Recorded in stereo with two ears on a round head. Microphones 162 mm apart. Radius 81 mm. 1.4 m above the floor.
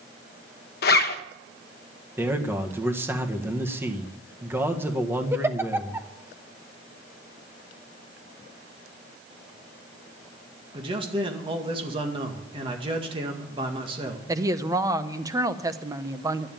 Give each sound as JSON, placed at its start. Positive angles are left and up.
{"t": 0.8, "sound": "a zipper", "side_deg": 55, "distance_m": 1.0}
{"t": 2.2, "sound": "a man speaking", "side_deg": -15, "distance_m": 1.4}
{"t": 5.3, "sound": "a giggle", "side_deg": -15, "distance_m": 1.0}
{"t": 10.7, "sound": "a man speaking", "side_deg": -30, "distance_m": 2.0}
{"t": 14.3, "sound": "a woman speaking", "side_deg": -20, "distance_m": 0.9}